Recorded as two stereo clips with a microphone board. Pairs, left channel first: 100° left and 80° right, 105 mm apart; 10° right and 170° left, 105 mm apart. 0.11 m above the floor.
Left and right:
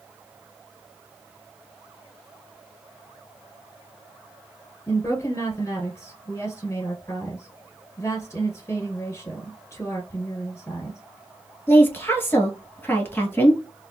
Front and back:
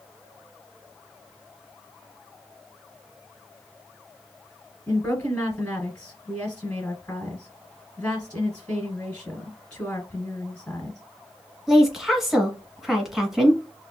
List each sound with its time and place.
4.9 s a woman speaking: 55° left, 1.4 m
11.7 s a woman speaking: 90° left, 1.1 m